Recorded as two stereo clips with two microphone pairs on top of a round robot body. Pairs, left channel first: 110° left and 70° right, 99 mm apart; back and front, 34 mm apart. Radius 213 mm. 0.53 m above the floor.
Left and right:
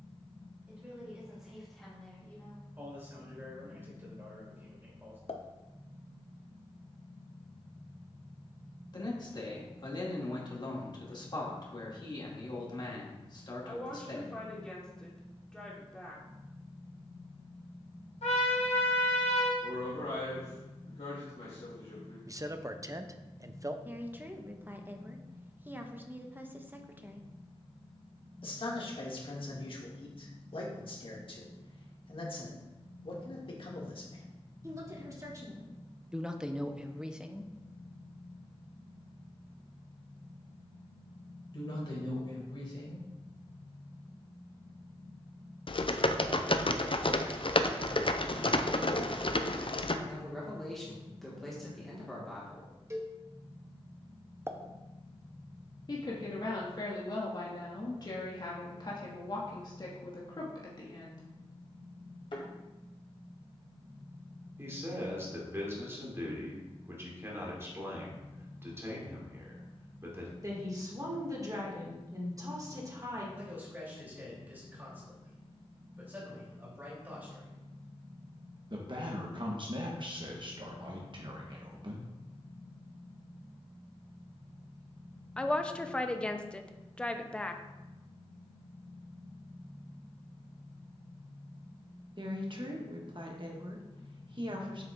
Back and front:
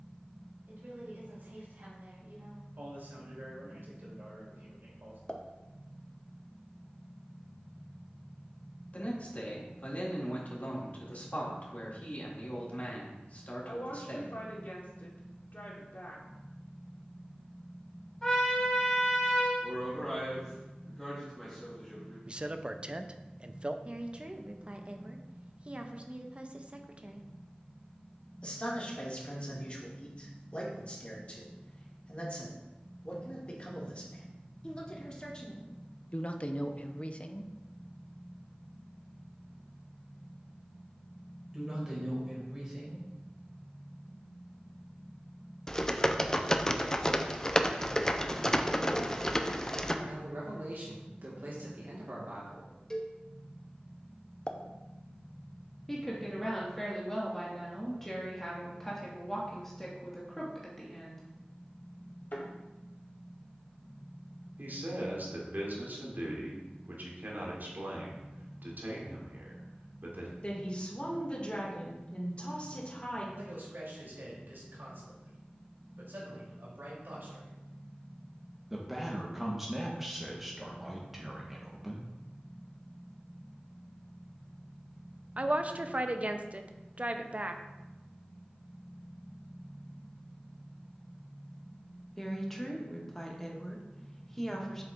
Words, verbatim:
It really isn't safe to have there, you know? All this sounded very romantic to the daughter who came to St. Paul's. The next day, Olenin went alone to the spot where he and the old man I started to watched you stay. fight against it, drive it back. Moreover, I have regarded myself as your priest. We set up our tent and felt... Very true, replied Edward. He offers me the post of secretary. Astonished by his friend's unusual feat, Lightwood stared too, and then said, "What can have become of this man?" He looked at her searchingly. Do not they know everything? Do not they know everything? Now the revelation took place at the end of our battle. He could get around fairly well by now, Jerry having cut him a walking stick with a crook at the end. He says that business and duty, which he cannot explain, detain him here, but that... Then he swung the dragon and tossed it high. Lego scratched his head disconsolately, but suddenly a bright thought struck him. The banner comes next, said Starlight, tearing it open. I watched her fight against it, drive it back. Very true, replied Edward. He offers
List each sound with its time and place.
0.7 s a woman speaking: straight ahead, 2.5 m; by 2.7 s 40° left, 2 m
2.8 s a man speaking: 5° right, 3.5 m
5.3 s a pop: 120° left, 0.7 m
8.9 s a man speaking: 150° left, 2 m
13.7 s a woman speaking: 170° right, 2.5 m
18.2 s a trumpet: 110° left, 1.2 m
19.6 s a man speaking: 105° left, 2 m
22.3 s a man speaking: 50° right, 0.7 m
23.9 s a woman speaking: 25° right, 1.0 m
28.4 s a man speaking: 135° left, 1.9 m
34.6 s a woman speaking: 125° right, 2 m
36.1 s a man speaking: 150° right, 0.9 m
41.5 s a man speaking: 75° left, 3 m
45.7 s typing on a keyboard: 120° left, 0.6 m
50.1 s a man speaking: 20° left, 1.5 m
52.9 s a cowbell: 120° right, 1.4 m
54.5 s a pop: 130° right, 0.9 m
55.9 s a woman speaking: 115° left, 1.4 m
62.3 s a thud: 150° left, 1.4 m
64.6 s a man speaking: 10° right, 2.5 m
70.4 s a woman speaking: 125° right, 1.9 m
73.4 s a man speaking: straight ahead, 2.5 m
78.7 s a man speaking: 85° right, 1.2 m
85.4 s a woman speaking: 30° left, 0.7 m
92.2 s a woman speaking: 100° right, 1.6 m